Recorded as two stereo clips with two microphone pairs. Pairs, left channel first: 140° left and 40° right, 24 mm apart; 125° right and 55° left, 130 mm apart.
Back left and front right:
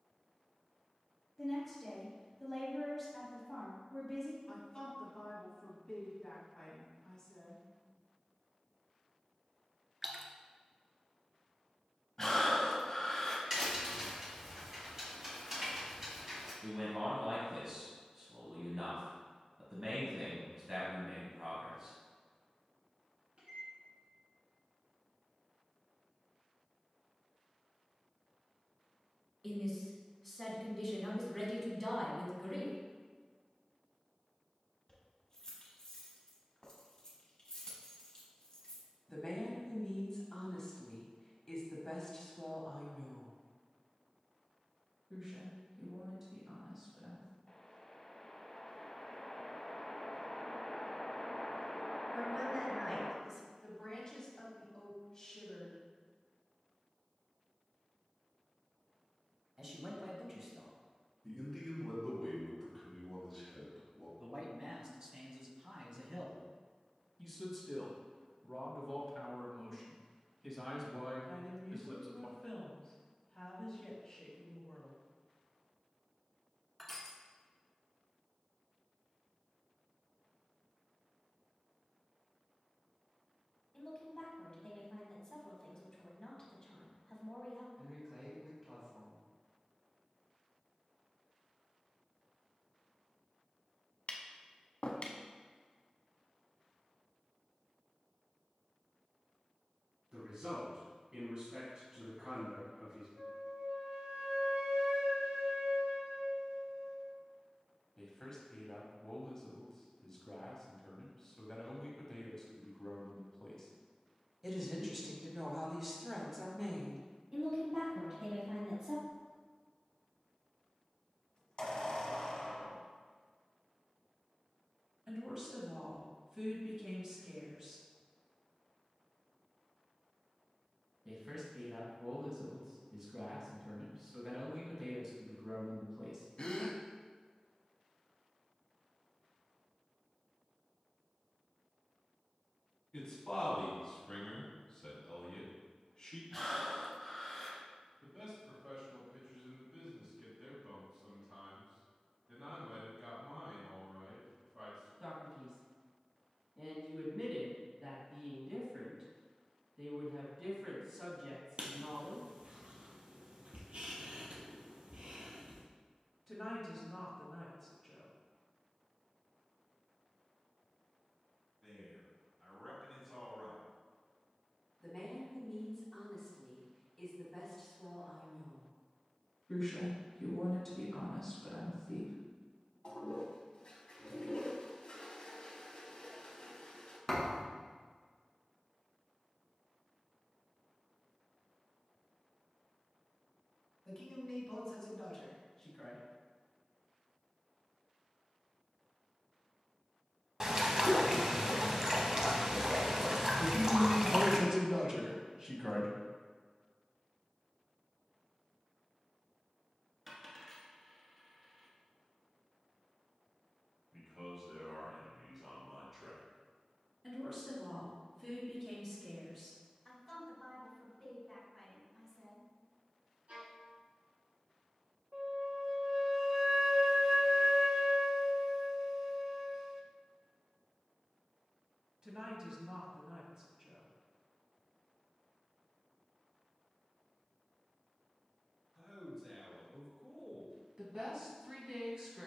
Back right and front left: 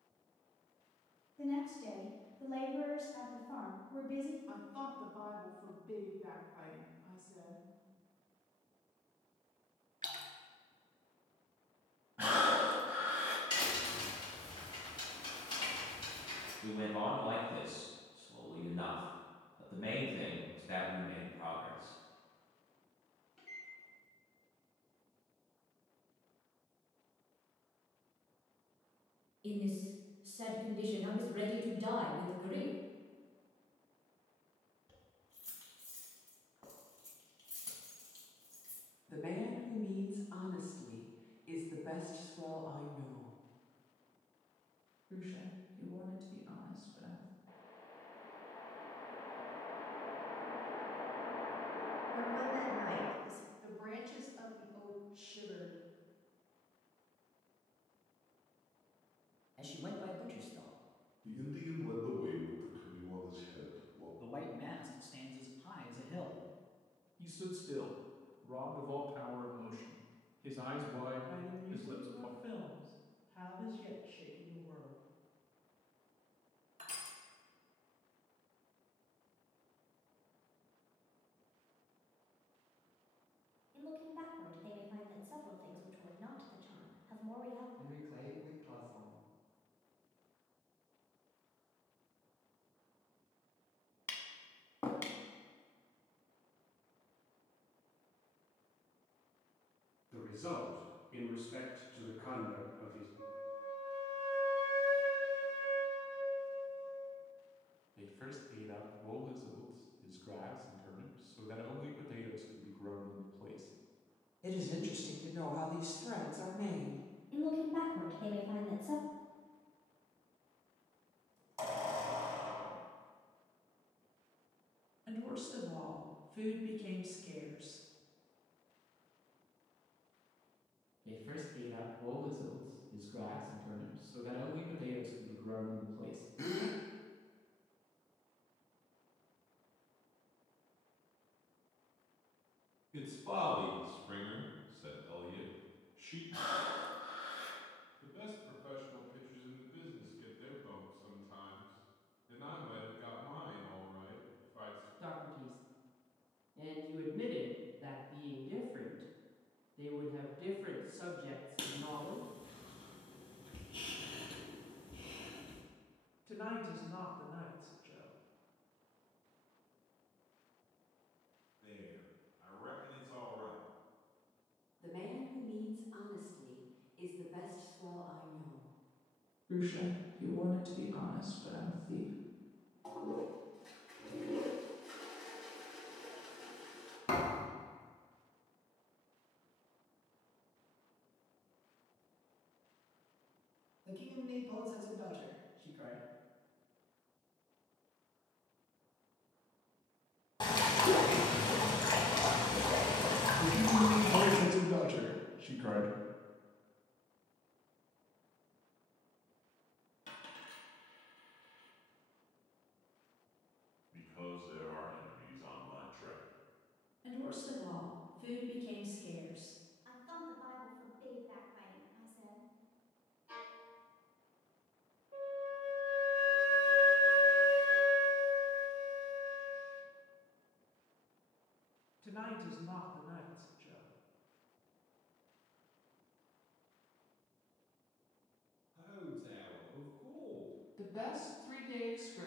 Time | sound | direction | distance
1.4 | a woman speaking | 145° right | 1.2 m
4.5 | a woman speaking | 120° left | 1.7 m
10.0 | a splash | 40° left | 0.6 m
12.2 | breathing | 100° left | 0.9 m
13.5 | a crack | 100° right | 1.7 m
16.6 | a man speaking | 80° right | 1.2 m
23.4 | a microwave | 40° right | 1.7 m
29.4 | a woman speaking | 50° left | 1.4 m
34.9 | keys jangling | 100° left | 1.1 m
39.1 | a woman speaking | 175° left | 1.0 m
45.1 | a woman speaking | 45° right | 1.2 m
47.5 | a whoosh | 170° right | 0.5 m
52.1 | a woman speaking | 100° right | 1.3 m
53.6 | a woman speaking | 130° left | 1.1 m
59.6 | a man speaking | 30° right | 1.0 m
61.2 | a man speaking | 40° left | 1.3 m
64.2 | a man speaking | 65° right | 1.2 m
67.2 | a man speaking | 50° left | 1.0 m
71.3 | a woman speaking | straight behind | 1.0 m
76.8 | crushing | 60° left | 0.9 m
83.7 | a woman speaking | 115° left | 1.1 m
87.8 | a man speaking | 20° left | 1.6 m
94.1 | tapping | 165° left | 0.5 m
100.1 | a man speaking | 65° right | 1.6 m
103.2 | a flute | 60° right | 1.9 m
108.0 | a man speaking | 140° left | 1.0 m
114.4 | a woman speaking | 105° right | 1.0 m
117.3 | a woman speaking | 50° right | 1.5 m
119.1 | a squeak | 110° left | 1.4 m
125.1 | a woman speaking | 35° right | 1.5 m
131.1 | a man speaking | 25° left | 1.6 m
136.4 | a gasp | 175° left | 0.5 m
142.9 | a man speaking | 105° left | 1.5 m
146.3 | breathing | 140° right | 1.7 m
148.0 | a man speaking | 70° right | 1.8 m
155.0 | a man speaking | 30° left | 1.8 m
161.6 | writing | 75° right | 0.9 m
166.3 | a woman speaking | 135° right | 1.0 m
171.6 | a man speaking | 135° right | 1.8 m
174.8 | a woman speaking | 150° right | 1.7 m
179.5 | a woman speaking | 150° right | 1.7 m
182.8 | a toilet flushing | 135° left | 0.8 m
187.1 | a thud | 140° right | 1.3 m
193.8 | a man speaking | 80° left | 1.6 m
200.4 | a bird | 90° right | 0.7 m
203.4 | a man speaking | 20° right | 1.1 m
210.1 | a dropped coin | 120° right | 1.2 m
213.9 | a man speaking | 100° right | 1.1 m
217.0 | a woman speaking | 115° right | 1.7 m
219.8 | a woman speaking | 50° left | 1.4 m
223.3 | a violin | 25° right | 0.9 m
225.1 | a flute | 30° left | 0.6 m
232.0 | a woman speaking | 60° right | 1.2 m
238.8 | a man speaking | 40° left | 1.7 m
240.8 | a woman speaking | 80° right | 1.5 m